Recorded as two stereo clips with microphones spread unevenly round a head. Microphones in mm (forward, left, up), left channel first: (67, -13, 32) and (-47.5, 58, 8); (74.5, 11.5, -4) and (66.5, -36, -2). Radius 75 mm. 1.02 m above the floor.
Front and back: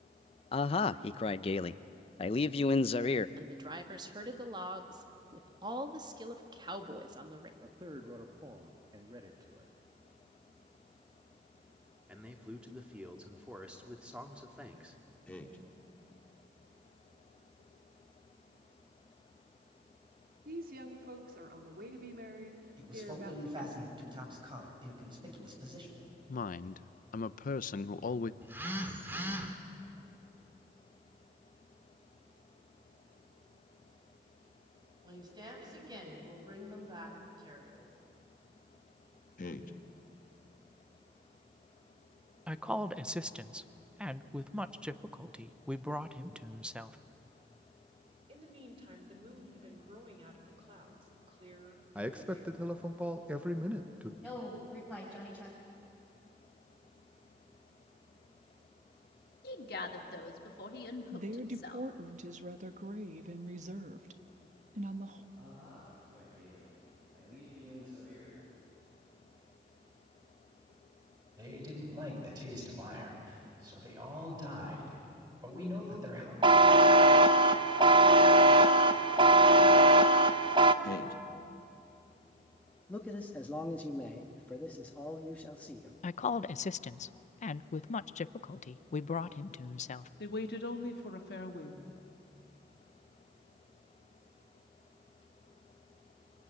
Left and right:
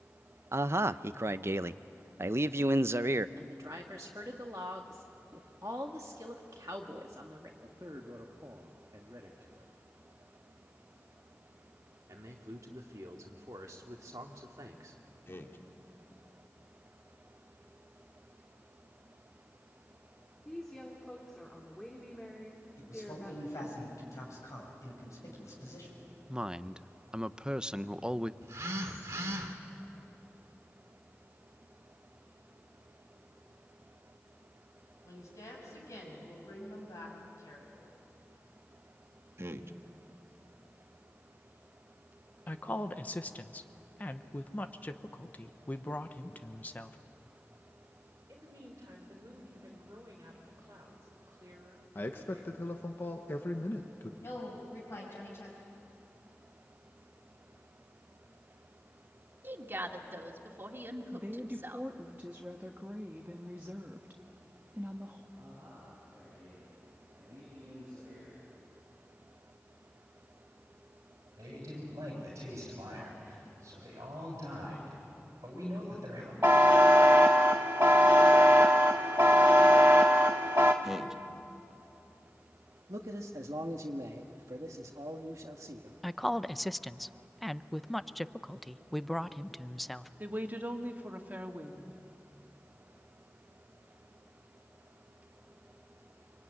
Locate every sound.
0.5 s a man speaking: 85° right, 0.6 m
3.4 s a woman speaking: 155° right, 1.7 m
7.6 s a man speaking: 145° right, 1.3 m
12.1 s a man speaking: 130° right, 1.9 m
15.3 s a man speaking: 50° left, 2.5 m
20.4 s a woman speaking: 170° left, 2 m
22.8 s a man speaking: 90° left, 7 m
26.3 s a woman speaking: 30° right, 0.7 m
28.4 s a phone buzzing: 130° right, 1.4 m
35.0 s a woman speaking: 90° left, 7 m
39.4 s a man speaking: 75° right, 1.3 m
42.5 s a woman speaking: 85° left, 0.9 m
48.3 s a woman speaking: 155° right, 4 m
52.0 s a man speaking: 80° left, 1.1 m
54.2 s a woman speaking: 65° left, 5.5 m
59.4 s a woman speaking: 60° right, 2 m
61.1 s a woman speaking: straight behind, 1.2 m
65.4 s a man speaking: 175° right, 7 m
71.4 s a man speaking: 145° right, 7.5 m
76.4 s a buzzer: 165° right, 0.8 m
80.8 s a man speaking: 20° right, 1.7 m
82.9 s a man speaking: 115° right, 1.2 m
86.0 s a woman speaking: 5° right, 0.7 m
90.2 s a woman speaking: 50° right, 2 m